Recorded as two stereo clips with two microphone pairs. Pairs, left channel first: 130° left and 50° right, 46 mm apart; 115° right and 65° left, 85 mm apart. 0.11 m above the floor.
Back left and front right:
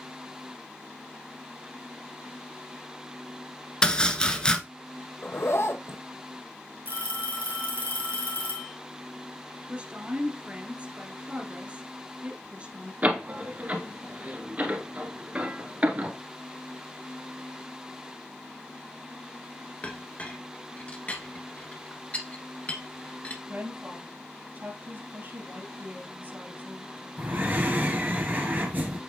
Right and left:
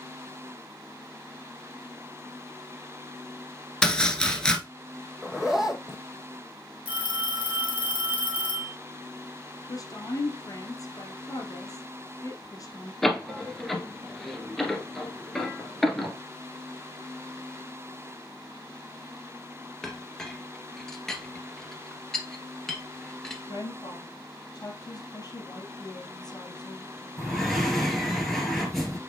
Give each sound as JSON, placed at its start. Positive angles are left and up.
{"t": 3.8, "sound": "chopping", "azimuth_deg": 180, "distance_m": 0.9}
{"t": 5.2, "sound": "a zipper", "azimuth_deg": 150, "distance_m": 1.0}
{"t": 6.8, "sound": "a phone ringing", "azimuth_deg": -10, "distance_m": 3.0}
{"t": 9.7, "sound": "a woman speaking", "azimuth_deg": -110, "distance_m": 1.5}
{"t": 13.0, "sound": "a door slam", "azimuth_deg": -35, "distance_m": 1.2}
{"t": 19.8, "sound": "a clink", "azimuth_deg": 165, "distance_m": 1.1}
{"t": 23.5, "sound": "a woman speaking", "azimuth_deg": -95, "distance_m": 2.5}
{"t": 27.2, "sound": "breathing", "azimuth_deg": -30, "distance_m": 2.0}